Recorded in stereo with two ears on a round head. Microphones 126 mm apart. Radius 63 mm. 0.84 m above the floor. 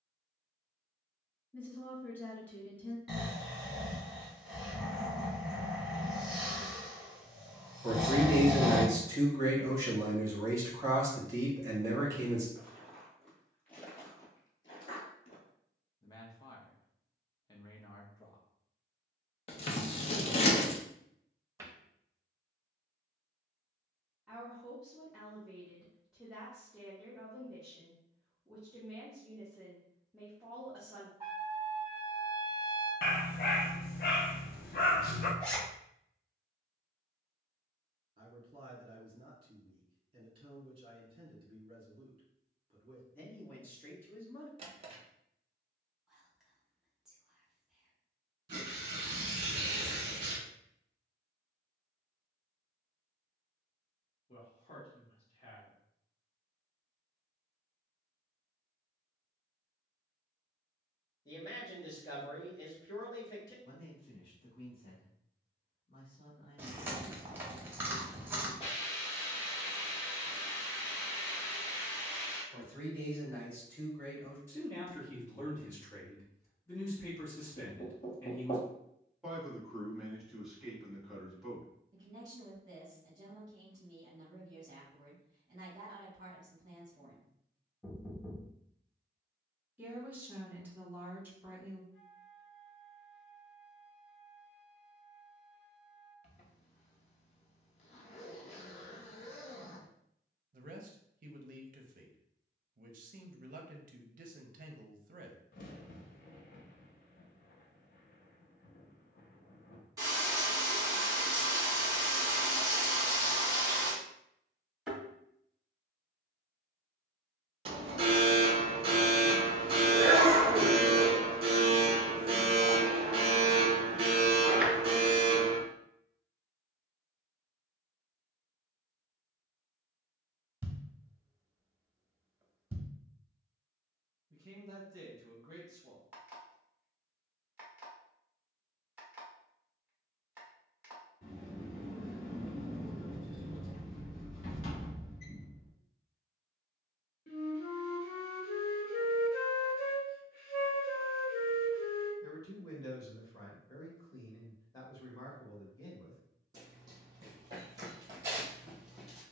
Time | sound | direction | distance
1.5 | a woman speaking | 15° left (ahead or behind) | 0.8 m
3.1 | snoring | centre (ahead or behind) | 1.2 m
7.8 | a man speaking | 20° right (ahead or behind) | 1.2 m
12.6 | footsteps | 5° right (ahead or behind) | 1.5 m
16.0 | a man speaking | 25° left (ahead or behind) | 0.6 m
19.5 | scissors | 45° left (ahead or behind) | 0.5 m
21.6 | a cupboard door | 20° right (ahead or behind) | 0.6 m
24.3 | a woman speaking | 5° right (ahead or behind) | 0.9 m
31.2 | a trumpet | 15° right (ahead or behind) | 1.2 m
33.0 | a dog barking | 75° left (ahead or behind) | 0.6 m
35.4 | a zipper | 5° left (ahead or behind) | 1.0 m
38.2 | a man speaking | 40° right (ahead or behind) | 1.5 m
43.1 | a man speaking | 15° left (ahead or behind) | 1.0 m
44.6 | a drawer | 40° right (ahead or behind) | 0.6 m
46.1 | whispering | 5° right (ahead or behind) | 1.0 m
48.5 | tearing paper | 35° right (ahead or behind) | 1.4 m
54.3 | a man speaking | 45° left (ahead or behind) | 1.0 m
61.2 | a man speaking | 25° left (ahead or behind) | 1.2 m
63.6 | a man speaking | 40° left (ahead or behind) | 1.1 m
66.6 | chewing | 15° right (ahead or behind) | 0.7 m
68.6 | a hiss | 40° left (ahead or behind) | 1.1 m
72.5 | a man speaking | 10° left (ahead or behind) | 1.8 m
74.5 | a man speaking | 15° left (ahead or behind) | 1.0 m
77.6 | knocking | 35° left (ahead or behind) | 0.9 m
79.2 | a man speaking | centre (ahead or behind) | 1.7 m
81.9 | a woman speaking | 30° right (ahead or behind) | 1.7 m
87.8 | knocking | 10° left (ahead or behind) | 0.7 m
89.8 | a woman speaking | 15° right (ahead or behind) | 0.8 m
91.9 | a flute | centre (ahead or behind) | 1.9 m
96.2 | a zipper | 50° left (ahead or behind) | 0.6 m
100.5 | a man speaking | 60° right (ahead or behind) | 0.6 m
105.5 | a crack | 65° left (ahead or behind) | 0.7 m
110.0 | frying | 25° right (ahead or behind) | 1.9 m
114.9 | a thud | 5° right (ahead or behind) | 1.5 m
117.7 | an alarm | 40° right (ahead or behind) | 0.5 m
124.6 | tapping | 5° right (ahead or behind) | 0.5 m
130.6 | a thud | 15° right (ahead or behind) | 0.7 m
134.3 | a man speaking | 25° right (ahead or behind) | 1.0 m
136.1 | an alarm clock | 15° right (ahead or behind) | 1.0 m
141.2 | a sliding door | 55° left (ahead or behind) | 1.2 m
147.3 | a flute | 65° left (ahead or behind) | 1.0 m
152.2 | a man speaking | 25° left (ahead or behind) | 1.1 m
156.5 | running footsteps | 30° right (ahead or behind) | 1.9 m